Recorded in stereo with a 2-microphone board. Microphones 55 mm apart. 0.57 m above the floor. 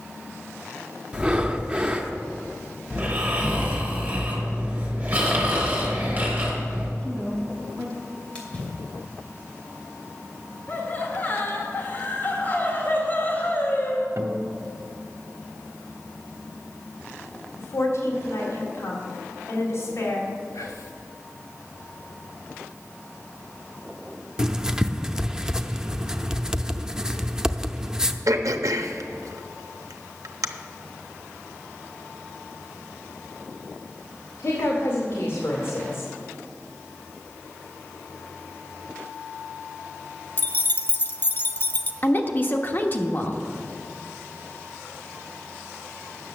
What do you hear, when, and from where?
1.1 s breathing: 20° right (ahead or behind), 0.8 m
2.9 s snoring: 30° right (ahead or behind), 3.5 m
7.0 s a woman speaking: 20° left (ahead or behind), 4.5 m
8.3 s a splash: 20° left (ahead or behind), 2.5 m
10.7 s laughter: 40° left (ahead or behind), 1.9 m
14.2 s a guitar: 60° right (ahead or behind), 1.8 m
17.6 s a woman speaking: 60° left (ahead or behind), 3 m
20.5 s whispering: 70° left (ahead or behind), 3.5 m
24.4 s writing: 15° right (ahead or behind), 0.6 m
28.3 s throat clearing: 85° right, 0.7 m
34.4 s a woman speaking: 55° left (ahead or behind), 2 m
40.4 s keys jangling: 40° left (ahead or behind), 0.7 m
42.0 s a woman speaking: 40° left (ahead or behind), 1.1 m